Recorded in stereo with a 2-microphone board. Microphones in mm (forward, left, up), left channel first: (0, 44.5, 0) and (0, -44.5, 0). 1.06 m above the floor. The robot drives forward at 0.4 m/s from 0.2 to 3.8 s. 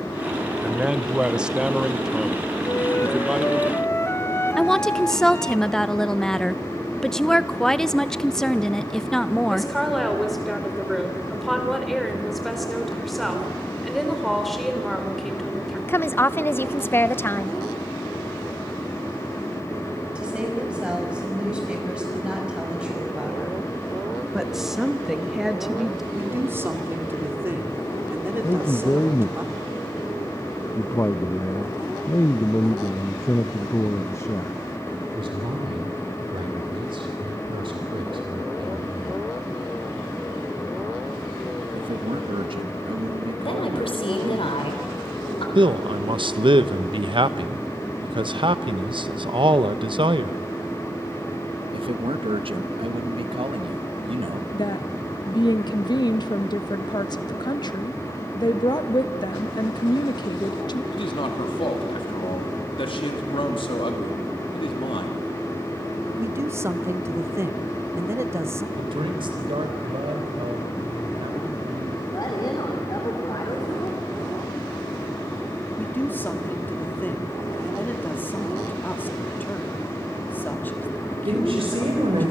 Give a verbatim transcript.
A man who had a stammering tongue. You could not even... I want to consult him about a little matter, but you are quite as much concerned in it, if not more. Miss Carlyle whisked out of the room, upon what errand was best known to herself, and in the hall she and Martin came to an account. Come as often as you can spare the time. To save themselves, the newspapers did not tell the truth about her. But something had to be done. Something to be thing, and then it does something to happen. Be quiet, man. Maybe the money can turn up the door of the shop. It was mine. Then I perceived that I... Still, I must live and be happy, because happiness is all I desire. If it weren't urgent, I wouldn't be calling you, you know. That, being convened from different parts of the country, they brought with them and communicated to... It is not her fault, after all, that she has grown so ugly. It is mine. We do something to the thing, and then it does something. It drinks the dark blood of... Let in on double fire. We do something to the thing, and then it does something to us in return. Such as... Didn't you see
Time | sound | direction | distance
0.6 | a man speaking | 10° right (ahead or behind) | 0.7 m
2.6 | a flute | 35° left (ahead or behind) | 1.1 m
4.6 | a woman speaking | 5° left (ahead or behind) | 0.7 m
9.5 | a woman speaking | centre (ahead or behind) | 4 m
15.9 | a woman speaking | 25° left (ahead or behind) | 0.7 m
20.1 | a woman speaking | 10° right (ahead or behind) | 6.5 m
24.3 | a woman speaking | 5° right (ahead or behind) | 1.8 m
26.1 | a man speaking | 25° right (ahead or behind) | 2.5 m
28.4 | a man speaking | 30° left (ahead or behind) | 0.6 m
35.1 | a man speaking | 70° right (ahead or behind) | 2.5 m
41.7 | a man speaking | 70° right (ahead or behind) | 1.6 m
43.4 | a woman speaking | 80° left | 4 m
45.5 | a man speaking | 65° right (ahead or behind) | 0.8 m
51.7 | a man speaking | 75° right (ahead or behind) | 1.1 m
54.5 | a woman speaking | 50° left (ahead or behind) | 1.2 m
60.9 | a man speaking | 70° left (ahead or behind) | 2.5 m
66.2 | a man speaking | 30° right (ahead or behind) | 0.9 m
68.8 | a man speaking | 65° right (ahead or behind) | 3.5 m
72.1 | a woman speaking | 45° left (ahead or behind) | 3 m
75.8 | a man speaking | 20° left (ahead or behind) | 2.5 m
81.2 | a woman speaking | 85° right | 4 m